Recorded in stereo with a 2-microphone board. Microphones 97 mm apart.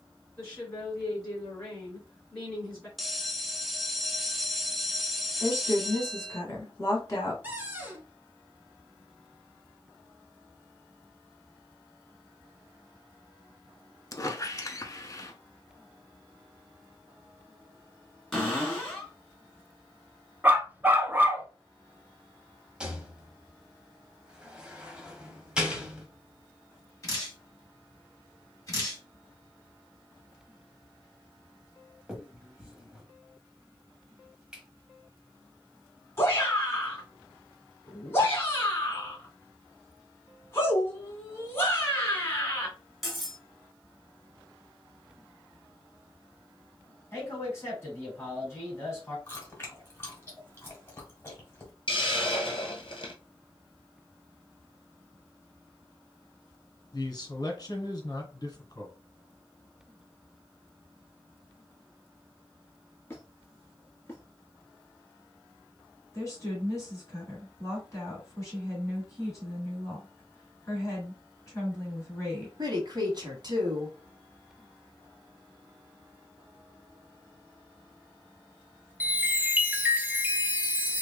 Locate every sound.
0.4 s a woman speaking: 10° left (ahead or behind), 1.8 m
3.0 s a bell: centre (ahead or behind), 0.5 m
5.4 s a woman speaking: 35° left (ahead or behind), 1.5 m
7.4 s a cupboard door: 20° right (ahead or behind), 0.9 m
14.1 s a squeak: 35° left (ahead or behind), 0.5 m
18.3 s a cupboard door: 5° left (ahead or behind), 2 m
20.4 s a dog barking: 20° right (ahead or behind), 0.5 m
22.8 s a rattle: 10° right (ahead or behind), 0.8 m
27.0 s dripping: 35° left (ahead or behind), 1.8 m
32.1 s a finger snap: 10° right (ahead or behind), 1.3 m
36.2 s a shout: 25° left (ahead or behind), 2 m
43.0 s cutlery clinking: centre (ahead or behind), 1.4 m
47.1 s a man speaking: 30° left (ahead or behind), 2.5 m
49.3 s chewing: 25° left (ahead or behind), 1.4 m
51.9 s a hiss: 60° left (ahead or behind), 1.2 m
56.9 s a man speaking: 45° left (ahead or behind), 1.4 m
63.1 s a squeak: 30° left (ahead or behind), 1.5 m
66.1 s a woman speaking: 35° left (ahead or behind), 2 m
72.6 s a woman speaking: 45° right (ahead or behind), 1.3 m
79.0 s a chime: 20° right (ahead or behind), 0.7 m